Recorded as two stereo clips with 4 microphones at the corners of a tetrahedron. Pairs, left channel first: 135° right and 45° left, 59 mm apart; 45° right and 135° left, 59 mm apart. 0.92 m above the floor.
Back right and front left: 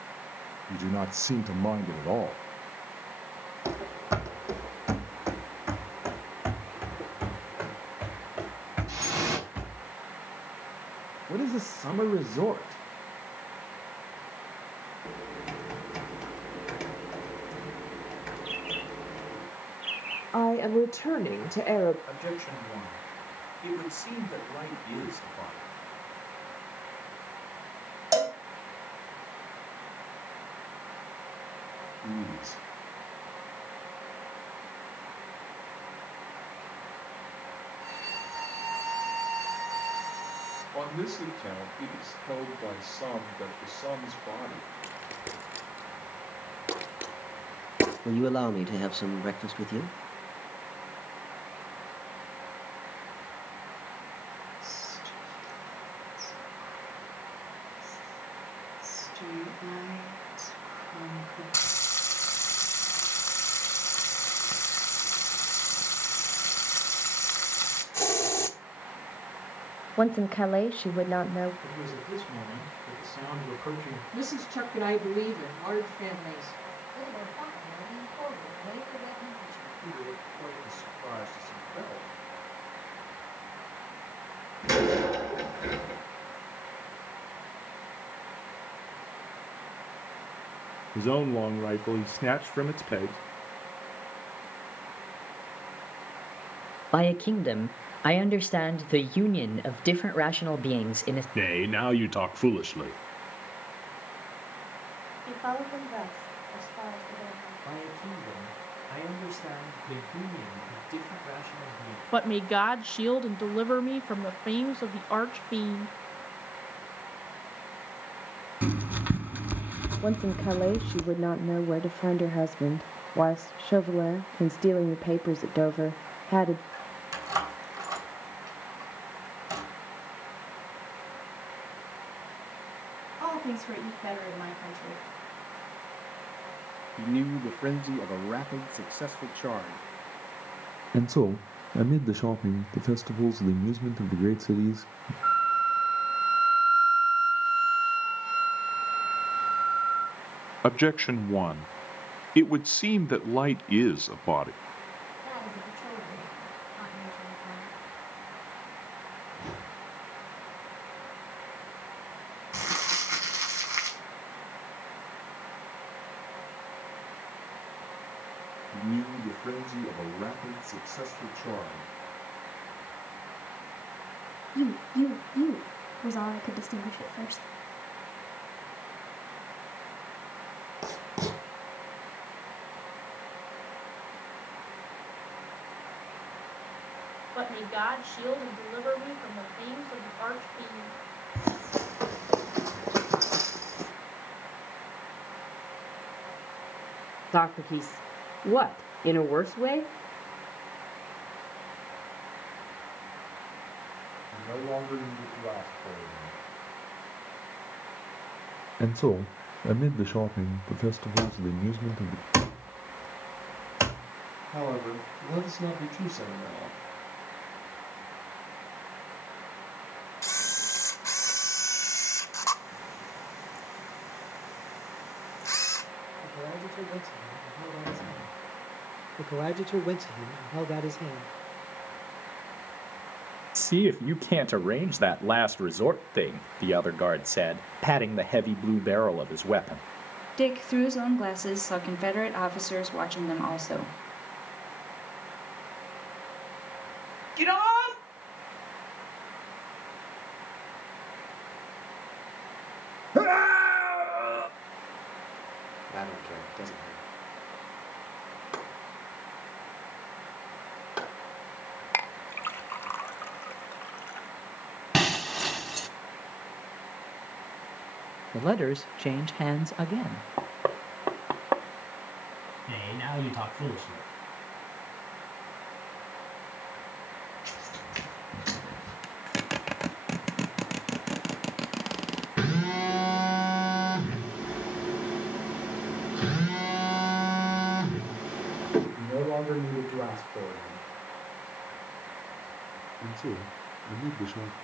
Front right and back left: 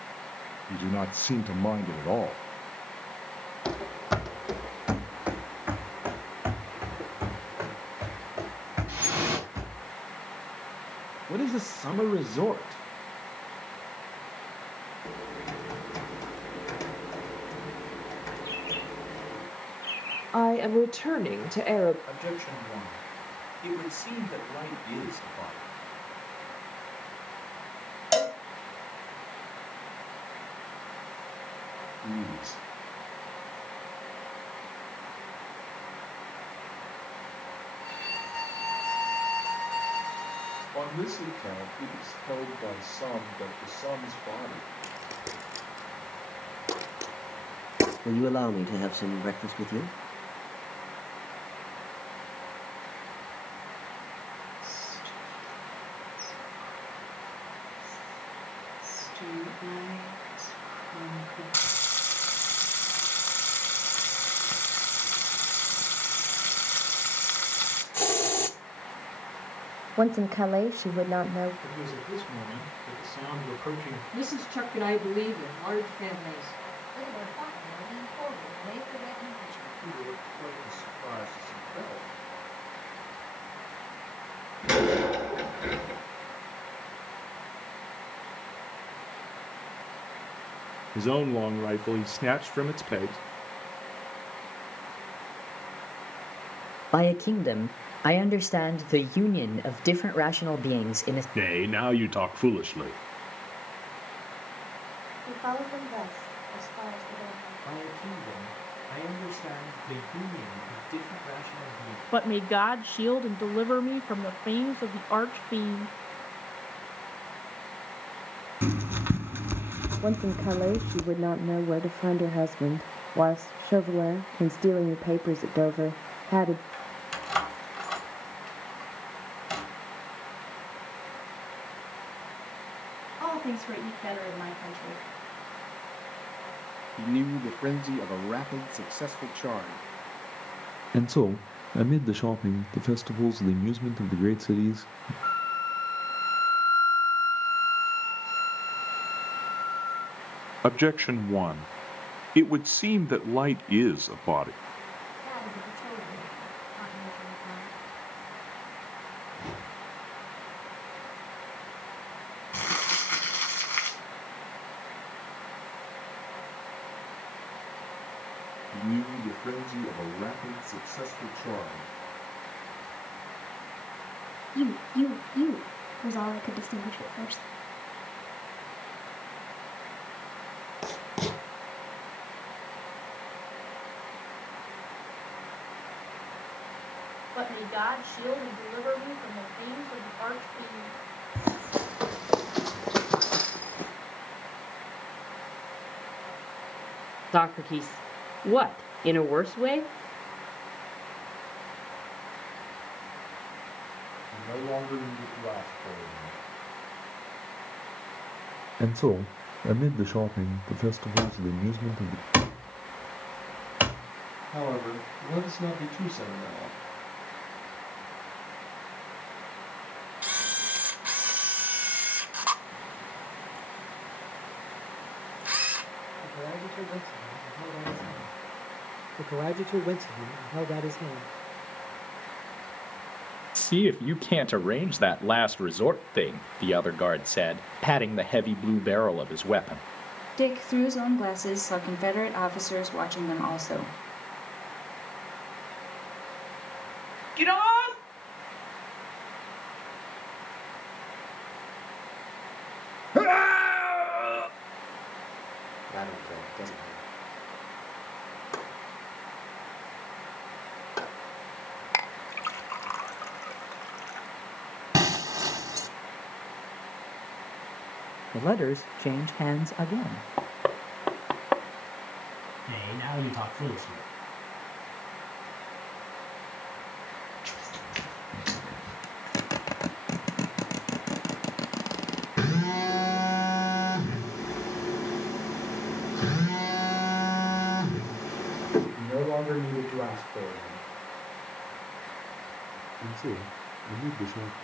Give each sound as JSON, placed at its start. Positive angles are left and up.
{"t": 0.7, "sound": "a man speaking", "azimuth_deg": 10, "distance_m": 0.8}
{"t": 3.6, "sound": "running footsteps", "azimuth_deg": 25, "distance_m": 1.6}
{"t": 8.9, "sound": "dripping", "azimuth_deg": 75, "distance_m": 7.0}
{"t": 11.3, "sound": "a man speaking", "azimuth_deg": 50, "distance_m": 1.1}
{"t": 15.1, "sound": "typing on a keyboard", "azimuth_deg": -30, "distance_m": 4.5}
{"t": 18.4, "sound": "a bird", "azimuth_deg": -30, "distance_m": 2.5}
{"t": 20.3, "sound": "a woman speaking", "azimuth_deg": -120, "distance_m": 0.9}
{"t": 22.1, "sound": "a man speaking", "azimuth_deg": -85, "distance_m": 3.0}
{"t": 28.1, "sound": "a cowbell", "azimuth_deg": 40, "distance_m": 3.0}
{"t": 32.0, "sound": "a man speaking", "azimuth_deg": 55, "distance_m": 2.5}
{"t": 37.8, "sound": "a violin", "azimuth_deg": 25, "distance_m": 6.0}
{"t": 40.7, "sound": "a man speaking", "azimuth_deg": -45, "distance_m": 3.5}
{"t": 44.8, "sound": "a crack", "azimuth_deg": 100, "distance_m": 7.0}
{"t": 48.0, "sound": "a man speaking", "azimuth_deg": -65, "distance_m": 1.0}
{"t": 54.6, "sound": "whispering", "azimuth_deg": 75, "distance_m": 7.0}
{"t": 61.5, "sound": "frying", "azimuth_deg": -95, "distance_m": 2.5}
{"t": 67.9, "sound": "a hiss", "azimuth_deg": -95, "distance_m": 1.0}
{"t": 70.0, "sound": "a woman speaking", "azimuth_deg": 160, "distance_m": 0.8}
{"t": 71.6, "sound": "a man speaking", "azimuth_deg": 50, "distance_m": 9.0}
{"t": 74.1, "sound": "a woman speaking", "azimuth_deg": 65, "distance_m": 8.0}
{"t": 77.0, "sound": "a woman speaking", "azimuth_deg": 45, "distance_m": 5.0}
{"t": 79.8, "sound": "a man speaking", "azimuth_deg": 65, "distance_m": 9.0}
{"t": 84.6, "sound": "a door slam", "azimuth_deg": 55, "distance_m": 9.5}
{"t": 91.0, "sound": "a man speaking", "azimuth_deg": -140, "distance_m": 0.8}
{"t": 96.9, "sound": "a man speaking", "azimuth_deg": -75, "distance_m": 0.8}
{"t": 101.3, "sound": "a man speaking", "azimuth_deg": 140, "distance_m": 0.8}
{"t": 105.3, "sound": "a woman speaking", "azimuth_deg": 105, "distance_m": 3.0}
{"t": 107.7, "sound": "a man speaking", "azimuth_deg": 0, "distance_m": 5.5}
{"t": 112.1, "sound": "a woman speaking", "azimuth_deg": -70, "distance_m": 0.9}
{"t": 118.6, "sound": "writing", "azimuth_deg": 90, "distance_m": 1.2}
{"t": 120.0, "sound": "a woman speaking", "azimuth_deg": 145, "distance_m": 0.6}
{"t": 126.7, "sound": "keys jangling", "azimuth_deg": 35, "distance_m": 3.5}
{"t": 133.2, "sound": "a woman speaking", "azimuth_deg": 60, "distance_m": 8.5}
{"t": 137.0, "sound": "a man speaking", "azimuth_deg": 80, "distance_m": 0.9}
{"t": 140.9, "sound": "a man speaking", "azimuth_deg": 40, "distance_m": 0.6}
{"t": 145.2, "sound": "a flute", "azimuth_deg": -30, "distance_m": 1.2}
{"t": 150.6, "sound": "a man speaking", "azimuth_deg": 170, "distance_m": 0.6}
{"t": 155.2, "sound": "a woman speaking", "azimuth_deg": -5, "distance_m": 6.0}
{"t": 159.3, "sound": "a whoosh", "azimuth_deg": 55, "distance_m": 9.0}
{"t": 162.5, "sound": "crumpling", "azimuth_deg": 10, "distance_m": 4.5}
{"t": 168.7, "sound": "a man speaking", "azimuth_deg": 0, "distance_m": 5.0}
{"t": 174.6, "sound": "a woman speaking", "azimuth_deg": -100, "distance_m": 2.0}
{"t": 180.8, "sound": "writing", "azimuth_deg": 40, "distance_m": 4.0}
{"t": 187.3, "sound": "a woman speaking", "azimuth_deg": 85, "distance_m": 5.0}
{"t": 191.3, "sound": "running footsteps", "azimuth_deg": 85, "distance_m": 2.0}
{"t": 197.3, "sound": "a man speaking", "azimuth_deg": -115, "distance_m": 1.0}
{"t": 204.3, "sound": "a man speaking", "azimuth_deg": -25, "distance_m": 5.5}
{"t": 208.8, "sound": "a man speaking", "azimuth_deg": 165, "distance_m": 0.7}
{"t": 211.2, "sound": "an alarm clock", "azimuth_deg": 75, "distance_m": 1.6}
{"t": 214.5, "sound": "a man speaking", "azimuth_deg": 20, "distance_m": 5.5}
{"t": 220.2, "sound": "a camera shutter", "azimuth_deg": -165, "distance_m": 0.7}
{"t": 226.2, "sound": "a man speaking", "azimuth_deg": 15, "distance_m": 4.5}
{"t": 227.8, "sound": "a cupboard door", "azimuth_deg": 5, "distance_m": 2.5}
{"t": 229.2, "sound": "a man speaking", "azimuth_deg": 135, "distance_m": 1.0}
{"t": 233.6, "sound": "a man speaking", "azimuth_deg": 15, "distance_m": 0.8}
{"t": 240.4, "sound": "a woman speaking", "azimuth_deg": -60, "distance_m": 2.5}
{"t": 247.4, "sound": "a shout", "azimuth_deg": 15, "distance_m": 5.5}
{"t": 253.2, "sound": "a scream", "azimuth_deg": 30, "distance_m": 1.9}
{"t": 255.9, "sound": "a man speaking", "azimuth_deg": -55, "distance_m": 3.0}
{"t": 258.5, "sound": "chopping", "azimuth_deg": -25, "distance_m": 5.5}
{"t": 261.9, "sound": "a clink", "azimuth_deg": -85, "distance_m": 0.6}
{"t": 264.9, "sound": "breaking glass", "azimuth_deg": 130, "distance_m": 1.2}
{"t": 268.3, "sound": "a man speaking", "azimuth_deg": -35, "distance_m": 0.7}
{"t": 270.4, "sound": "knocking", "azimuth_deg": 35, "distance_m": 1.1}
{"t": 272.7, "sound": "a man speaking", "azimuth_deg": 95, "distance_m": 6.0}
{"t": 277.4, "sound": "footsteps", "azimuth_deg": 50, "distance_m": 5.5}
{"t": 279.0, "sound": "a zipper", "azimuth_deg": -45, "distance_m": 0.9}
{"t": 282.4, "sound": "a phone buzzing", "azimuth_deg": -20, "distance_m": 3.0}
{"t": 289.0, "sound": "a man speaking", "azimuth_deg": 60, "distance_m": 3.5}
{"t": 293.0, "sound": "a man speaking", "azimuth_deg": 120, "distance_m": 1.9}